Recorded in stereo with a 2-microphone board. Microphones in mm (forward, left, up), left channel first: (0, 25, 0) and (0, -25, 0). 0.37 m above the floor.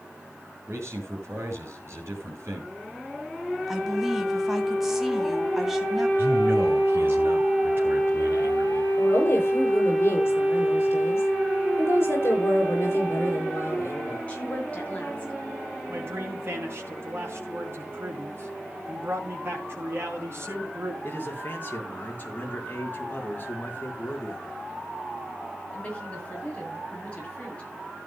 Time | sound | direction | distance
0.7 | a man speaking | 65° right (ahead or behind) | 5.5 m
3.7 | a woman speaking | 5° right (ahead or behind) | 2.5 m
6.2 | a man speaking | 45° right (ahead or behind) | 2.5 m
9.0 | a woman speaking | 50° left (ahead or behind) | 8.5 m
14.3 | a woman speaking | 25° left (ahead or behind) | 6.5 m
15.9 | a man speaking | 55° right (ahead or behind) | 4 m
21.0 | a man speaking | 35° left (ahead or behind) | 4.5 m
25.7 | a woman speaking | 20° left (ahead or behind) | 5.5 m